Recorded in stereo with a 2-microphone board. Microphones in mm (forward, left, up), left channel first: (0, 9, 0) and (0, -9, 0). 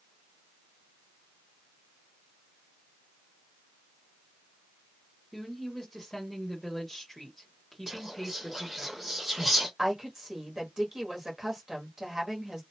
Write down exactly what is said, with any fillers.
Soon he was descending the village street, keeping pace with his. I could see that Dickie was accustomed to having his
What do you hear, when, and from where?
5.3 s a woman speaking: 10° left (ahead or behind), 1.1 m
7.9 s whispering: 10° right (ahead or behind), 1.0 m
9.8 s a woman speaking: 30° right (ahead or behind), 1.1 m